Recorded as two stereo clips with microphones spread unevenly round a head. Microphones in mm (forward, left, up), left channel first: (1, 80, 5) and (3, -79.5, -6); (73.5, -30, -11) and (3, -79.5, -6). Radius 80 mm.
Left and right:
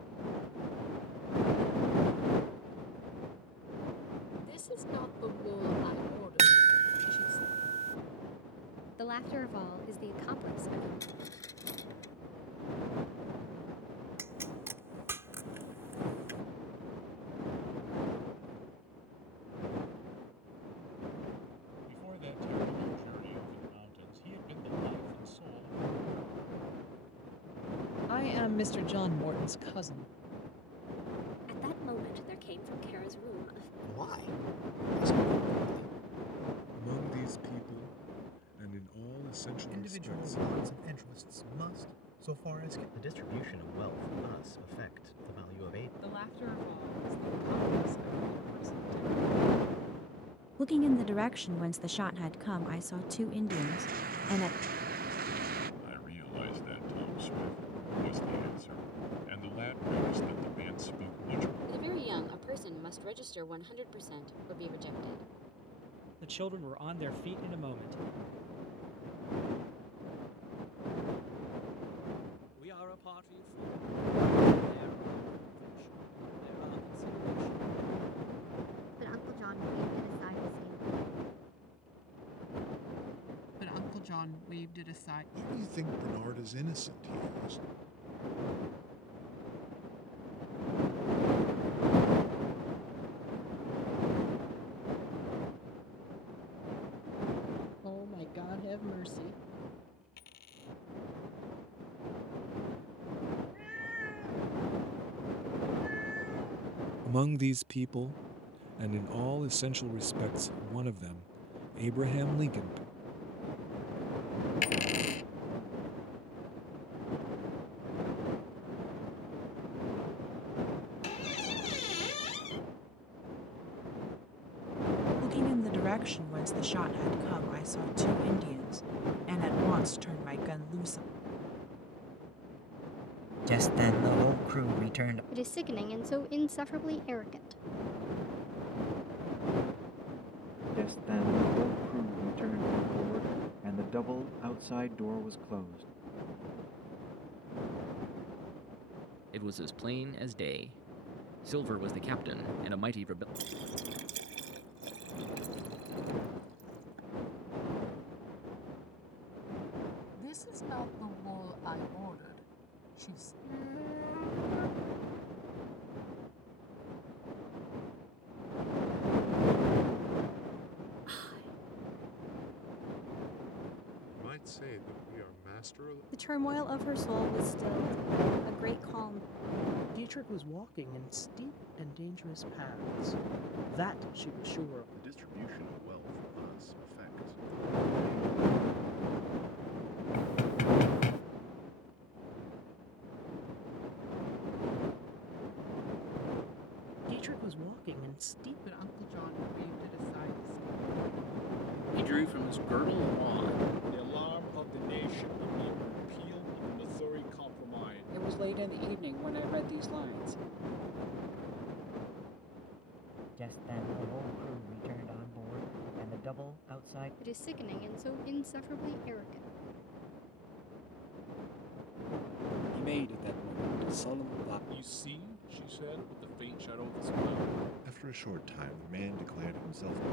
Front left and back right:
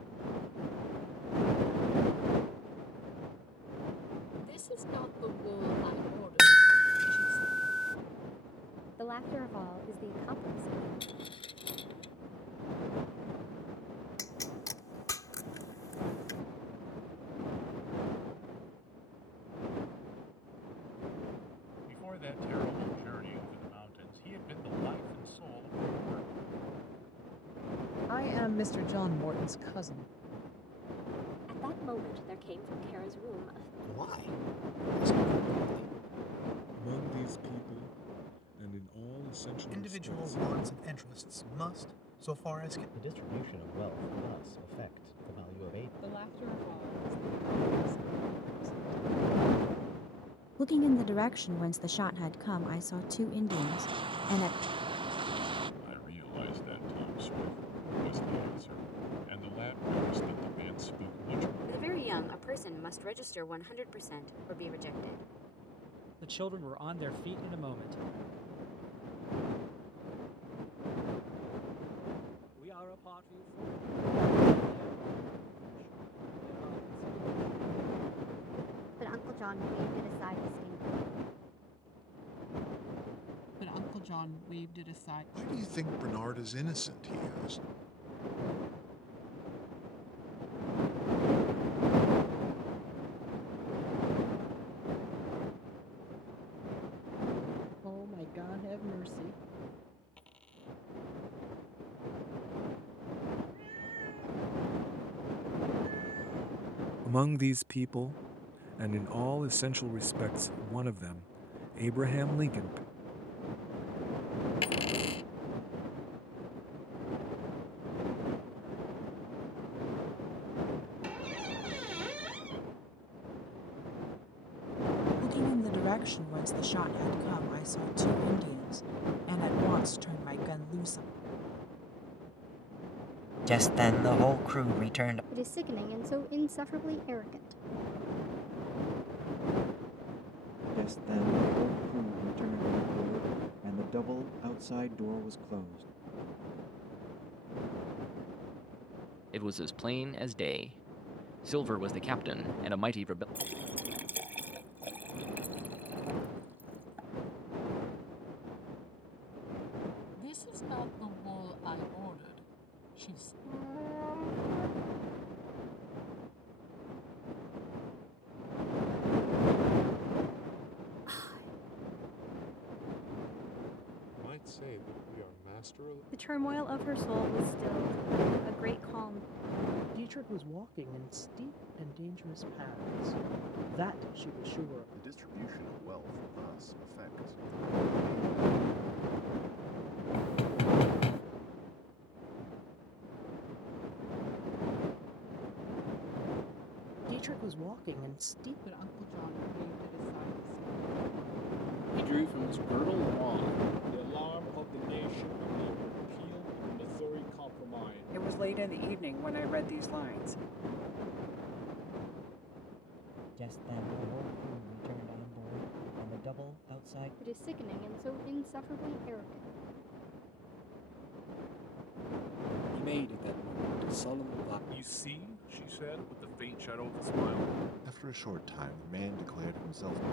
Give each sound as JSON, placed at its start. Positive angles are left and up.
{"t": 4.4, "sound": "a woman speaking", "azimuth_deg": 35}
{"t": 6.4, "sound": "a chime", "azimuth_deg": -70}
{"t": 9.0, "sound": "a woman speaking", "azimuth_deg": 110}
{"t": 11.0, "sound": "a dropped coin", "azimuth_deg": 20}
{"t": 14.2, "sound": "a pop", "azimuth_deg": -15}
{"t": 21.9, "sound": "a man speaking", "azimuth_deg": -35}
{"t": 28.1, "sound": "a woman speaking", "azimuth_deg": 85}
{"t": 31.5, "sound": "a woman speaking", "azimuth_deg": 130}
{"t": 33.8, "sound": "a man speaking", "azimuth_deg": 30}
{"t": 36.8, "sound": "a man speaking", "azimuth_deg": 55}
{"t": 39.7, "sound": "a man speaking", "azimuth_deg": -55}
{"t": 43.0, "sound": "a man speaking", "azimuth_deg": 80}
{"t": 46.0, "sound": "a woman speaking", "azimuth_deg": 75}
{"t": 50.6, "sound": "a woman speaking", "azimuth_deg": 5}
{"t": 53.5, "sound": "footsteps", "azimuth_deg": -130}
{"t": 55.8, "sound": "a man speaking", "azimuth_deg": 45}
{"t": 61.7, "sound": "a woman speaking", "azimuth_deg": -25}
{"t": 66.2, "sound": "a man speaking", "azimuth_deg": -140}
{"t": 72.5, "sound": "a man speaking", "azimuth_deg": 115}
{"t": 79.0, "sound": "a woman speaking", "azimuth_deg": -85}
{"t": 83.6, "sound": "a woman speaking", "azimuth_deg": 60}
{"t": 85.3, "sound": "a man speaking", "azimuth_deg": -50}
{"t": 97.8, "sound": "a woman speaking", "azimuth_deg": 145}
{"t": 100.2, "sound": "a dropped coin", "azimuth_deg": 120}
{"t": 103.4, "sound": "a cat meowing", "azimuth_deg": -175}
{"t": 107.0, "sound": "a man speaking", "azimuth_deg": -110}
{"t": 114.6, "sound": "a dropped coin", "azimuth_deg": 55}
{"t": 121.0, "sound": "a squeak", "azimuth_deg": 140}
{"t": 125.2, "sound": "a woman speaking", "azimuth_deg": 0}
{"t": 133.5, "sound": "a man speaking", "azimuth_deg": -60}
{"t": 135.3, "sound": "a woman speaking", "azimuth_deg": 170}
{"t": 140.8, "sound": "a man speaking", "azimuth_deg": -170}
{"t": 149.3, "sound": "a man speaking", "azimuth_deg": -65}
{"t": 153.3, "sound": "a splash", "azimuth_deg": -75}
{"t": 160.2, "sound": "a woman speaking", "azimuth_deg": 20}
{"t": 163.4, "sound": "a flute", "azimuth_deg": 120}
{"t": 171.1, "sound": "whispering", "azimuth_deg": -95}
{"t": 174.1, "sound": "a man speaking", "azimuth_deg": 70}
{"t": 176.1, "sound": "a woman speaking", "azimuth_deg": 100}
{"t": 179.9, "sound": "a woman speaking", "azimuth_deg": 155}
{"t": 184.9, "sound": "a man speaking", "azimuth_deg": -100}
{"t": 190.1, "sound": "knocking", "azimuth_deg": 45}
{"t": 197.1, "sound": "a woman speaking", "azimuth_deg": -100}
{"t": 198.7, "sound": "a woman speaking", "azimuth_deg": 75}
{"t": 201.9, "sound": "a man speaking", "azimuth_deg": 80}
{"t": 203.9, "sound": "a man speaking", "azimuth_deg": 75}
{"t": 208.1, "sound": "a woman speaking", "azimuth_deg": -25}
{"t": 213.4, "sound": "a man speaking", "azimuth_deg": -170}
{"t": 217.2, "sound": "a woman speaking", "azimuth_deg": 135}
{"t": 222.7, "sound": "a man speaking", "azimuth_deg": 40}
{"t": 224.7, "sound": "a man speaking", "azimuth_deg": -30}
{"t": 227.8, "sound": "a man speaking", "azimuth_deg": -120}